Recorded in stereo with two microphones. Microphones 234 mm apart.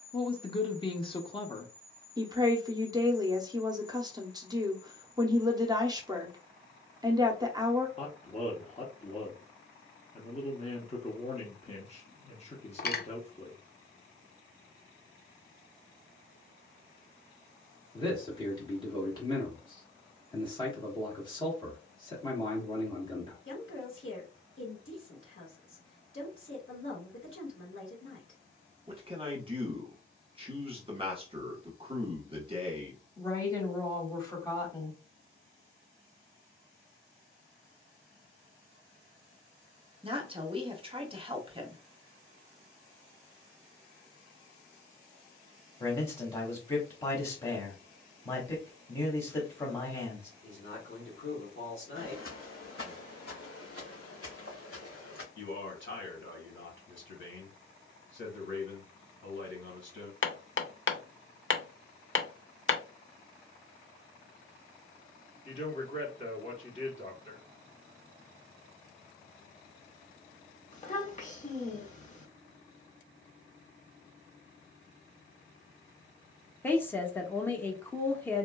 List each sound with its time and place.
0.1 s a woman speaking: 20° left (ahead or behind), 0.7 m
2.2 s a woman speaking: 15° right (ahead or behind), 0.7 m
8.0 s a man speaking: 30° left (ahead or behind), 0.8 m
12.8 s cutlery clinking: 45° left (ahead or behind), 0.6 m
17.9 s a man speaking: 20° left (ahead or behind), 1.3 m
23.4 s a woman speaking: 60° left (ahead or behind), 1.6 m
28.9 s a man speaking: 25° right (ahead or behind), 1.1 m
33.2 s a woman speaking: 15° left (ahead or behind), 1.3 m
40.0 s a woman speaking: 25° right (ahead or behind), 0.7 m
45.8 s a man speaking: 25° left (ahead or behind), 1.0 m
50.4 s a man speaking: 55° left (ahead or behind), 1.2 m
52.0 s footsteps: 60° left (ahead or behind), 1.3 m; by 55.2 s 80° left, 3 m
55.4 s a man speaking: 55° left (ahead or behind), 1.5 m
60.2 s hammering: 55° left (ahead or behind), 0.5 m
65.5 s a man speaking: 30° left (ahead or behind), 1.7 m
70.7 s a child speaking: 30° left (ahead or behind), 1.1 m
76.6 s a woman speaking: 10° left (ahead or behind), 0.7 m